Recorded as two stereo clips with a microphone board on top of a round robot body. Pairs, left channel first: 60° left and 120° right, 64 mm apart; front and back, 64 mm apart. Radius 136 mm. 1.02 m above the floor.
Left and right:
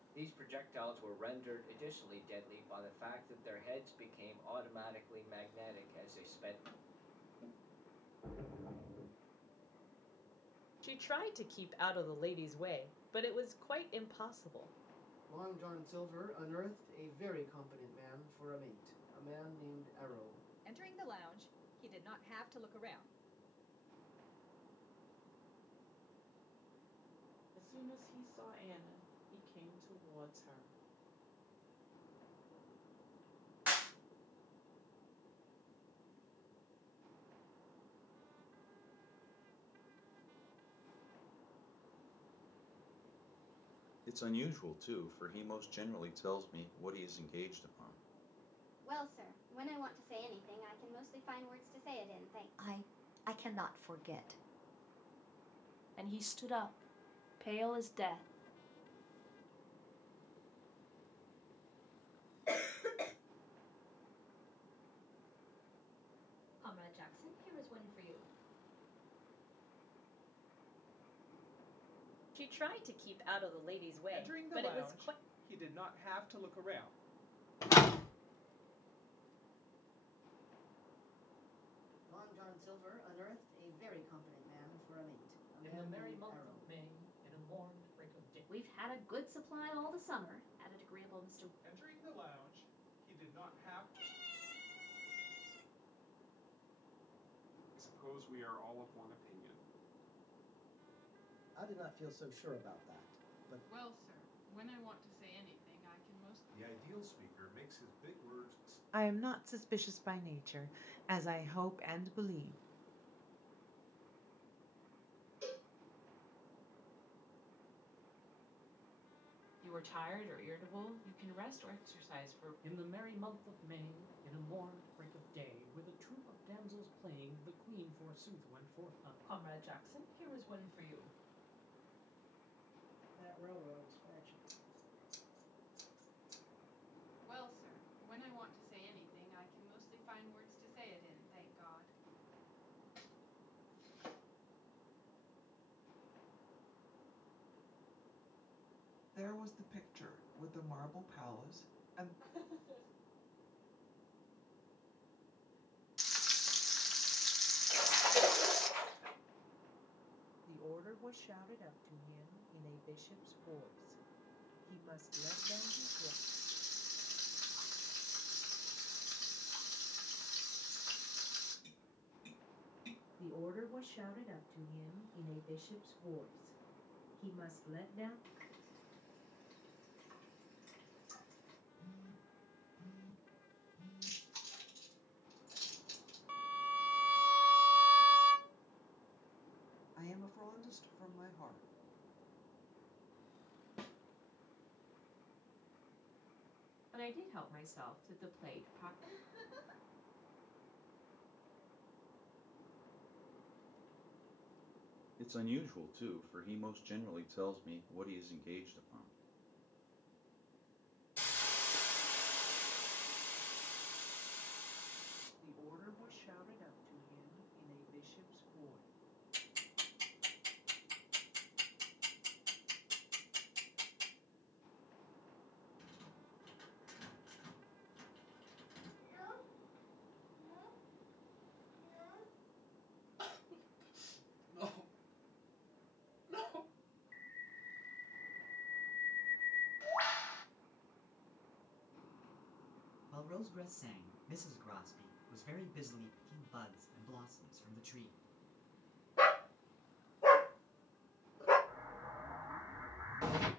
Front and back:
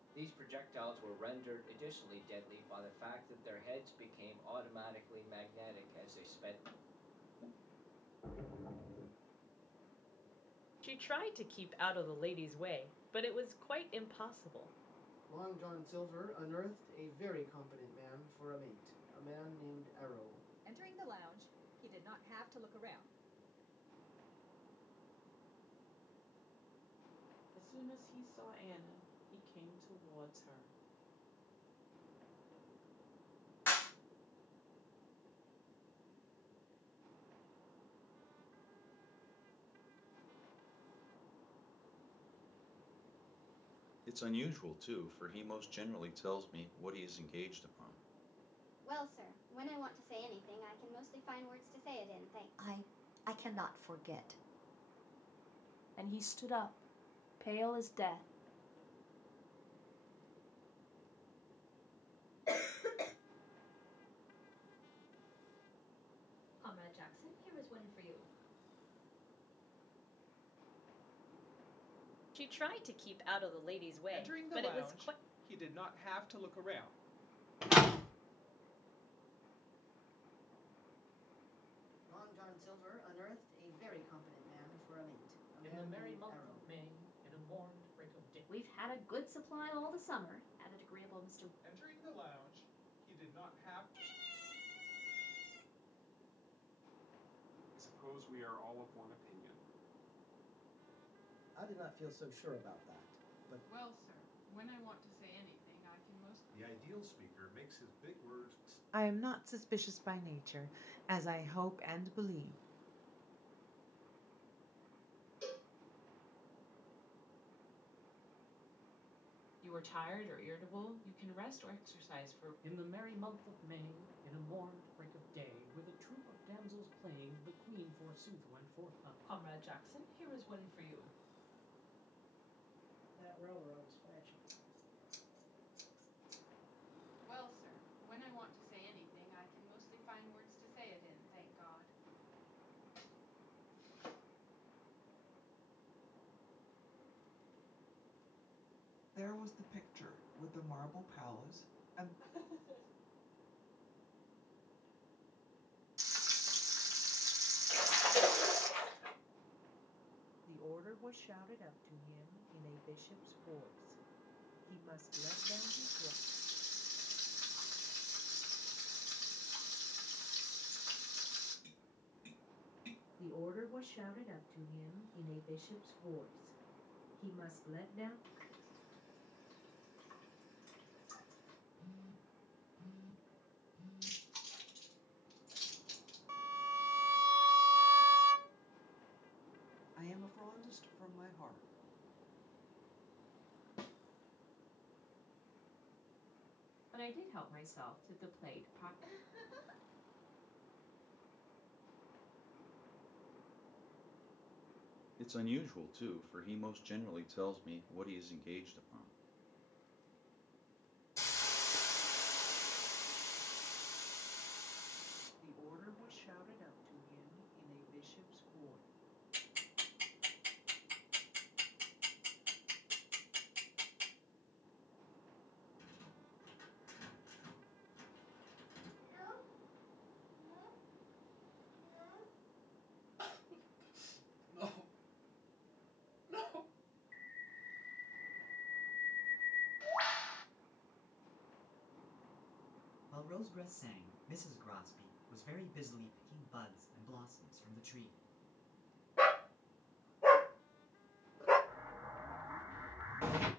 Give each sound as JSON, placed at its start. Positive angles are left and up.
{"t": 0.1, "sound": "a man speaking", "azimuth_deg": -170, "distance_m": 1.4}
{"t": 6.7, "sound": "tapping", "azimuth_deg": -45, "distance_m": 2.5}
{"t": 8.2, "sound": "a splash", "azimuth_deg": -75, "distance_m": 2.0}
{"t": 10.8, "sound": "a woman speaking", "azimuth_deg": 65, "distance_m": 0.6}
{"t": 15.3, "sound": "a man speaking", "azimuth_deg": -65, "distance_m": 2.5}
{"t": 20.6, "sound": "a woman speaking", "azimuth_deg": 160, "distance_m": 0.8}
{"t": 27.6, "sound": "a woman speaking", "azimuth_deg": -75, "distance_m": 1.3}
{"t": 33.7, "sound": "a clap", "azimuth_deg": -60, "distance_m": 2.0}
{"t": 44.1, "sound": "a man speaking", "azimuth_deg": 90, "distance_m": 0.7}
{"t": 48.9, "sound": "a woman speaking", "azimuth_deg": -70, "distance_m": 2.5}
{"t": 52.6, "sound": "a woman speaking", "azimuth_deg": -160, "distance_m": 0.7}
{"t": 56.0, "sound": "a woman speaking", "azimuth_deg": -35, "distance_m": 0.7}
{"t": 62.5, "sound": "a cough", "azimuth_deg": -10, "distance_m": 0.8}
{"t": 66.6, "sound": "a woman speaking", "azimuth_deg": -60, "distance_m": 2.5}
{"t": 72.3, "sound": "a woman speaking", "azimuth_deg": -95, "distance_m": 0.9}
{"t": 74.1, "sound": "a woman speaking", "azimuth_deg": -90, "distance_m": 0.9}
{"t": 77.6, "sound": "a door slam", "azimuth_deg": 95, "distance_m": 0.5}
{"t": 82.1, "sound": "a man speaking", "azimuth_deg": -85, "distance_m": 3.0}
{"t": 85.6, "sound": "a man speaking", "azimuth_deg": -100, "distance_m": 2.0}
{"t": 88.5, "sound": "a woman speaking", "azimuth_deg": -60, "distance_m": 1.1}
{"t": 91.6, "sound": "a woman speaking", "azimuth_deg": -80, "distance_m": 3.0}
{"t": 93.9, "sound": "a cat meowing", "azimuth_deg": 0, "distance_m": 0.9}
{"t": 97.8, "sound": "a man speaking", "azimuth_deg": -145, "distance_m": 0.9}
{"t": 101.5, "sound": "a man speaking", "azimuth_deg": -145, "distance_m": 1.0}
{"t": 103.7, "sound": "a woman speaking", "azimuth_deg": -40, "distance_m": 1.8}
{"t": 106.5, "sound": "a man speaking", "azimuth_deg": -115, "distance_m": 1.9}
{"t": 108.9, "sound": "a woman speaking", "azimuth_deg": -155, "distance_m": 0.6}
{"t": 115.4, "sound": "a cowbell", "azimuth_deg": -65, "distance_m": 3.5}
{"t": 119.6, "sound": "a woman speaking", "azimuth_deg": -65, "distance_m": 2.0}
{"t": 122.6, "sound": "a man speaking", "azimuth_deg": -155, "distance_m": 0.9}
{"t": 129.2, "sound": "a woman speaking", "azimuth_deg": -95, "distance_m": 2.0}
{"t": 133.2, "sound": "a man speaking", "azimuth_deg": -80, "distance_m": 2.5}
{"t": 134.5, "sound": "scissors", "azimuth_deg": -150, "distance_m": 1.3}
{"t": 137.2, "sound": "a woman speaking", "azimuth_deg": -60, "distance_m": 3.5}
{"t": 142.9, "sound": "chopping", "azimuth_deg": -45, "distance_m": 1.3}
{"t": 149.2, "sound": "a woman speaking", "azimuth_deg": -45, "distance_m": 1.8}
{"t": 152.2, "sound": "laughter", "azimuth_deg": -55, "distance_m": 1.9}
{"t": 156.0, "sound": "frying", "azimuth_deg": 145, "distance_m": 0.6}
{"t": 157.7, "sound": "a splash", "azimuth_deg": -65, "distance_m": 2.0}
{"t": 160.5, "sound": "a woman speaking", "azimuth_deg": -140, "distance_m": 0.7}
{"t": 165.1, "sound": "frying", "azimuth_deg": -155, "distance_m": 1.5}
{"t": 171.6, "sound": "tapping", "azimuth_deg": -125, "distance_m": 1.3}
{"t": 173.2, "sound": "a woman speaking", "azimuth_deg": -65, "distance_m": 2.5}
{"t": 178.2, "sound": "a running tap", "azimuth_deg": -60, "distance_m": 3.5}
{"t": 181.8, "sound": "a phone buzzing", "azimuth_deg": 115, "distance_m": 1.0}
{"t": 184.0, "sound": "chewing", "azimuth_deg": -85, "distance_m": 2.0}
{"t": 186.3, "sound": "a violin", "azimuth_deg": -170, "distance_m": 0.6}
{"t": 190.0, "sound": "a woman speaking", "azimuth_deg": 70, "distance_m": 0.9}
{"t": 193.8, "sound": "a snare drum", "azimuth_deg": -30, "distance_m": 0.5}
{"t": 196.9, "sound": "a woman speaking", "azimuth_deg": -50, "distance_m": 2.0}
{"t": 199.0, "sound": "a giggle", "azimuth_deg": -75, "distance_m": 3.0}
{"t": 205.2, "sound": "a man speaking", "azimuth_deg": -100, "distance_m": 0.6}
{"t": 211.2, "sound": "a hiss", "azimuth_deg": 10, "distance_m": 0.7}
{"t": 215.4, "sound": "a woman speaking", "azimuth_deg": -95, "distance_m": 1.5}
{"t": 219.3, "sound": "ticking", "azimuth_deg": -120, "distance_m": 1.5}
{"t": 225.8, "sound": "a rattle", "azimuth_deg": -45, "distance_m": 2.5}
{"t": 229.0, "sound": "a child speaking", "azimuth_deg": 175, "distance_m": 1.7}
{"t": 233.2, "sound": "crying", "azimuth_deg": -130, "distance_m": 1.6}
{"t": 237.1, "sound": "a bird", "azimuth_deg": 50, "distance_m": 0.7}
{"t": 243.1, "sound": "a man speaking", "azimuth_deg": -50, "distance_m": 3.0}
{"t": 249.2, "sound": "a dog barking", "azimuth_deg": 70, "distance_m": 0.5}
{"t": 251.7, "sound": "an explosion", "azimuth_deg": -125, "distance_m": 1.2}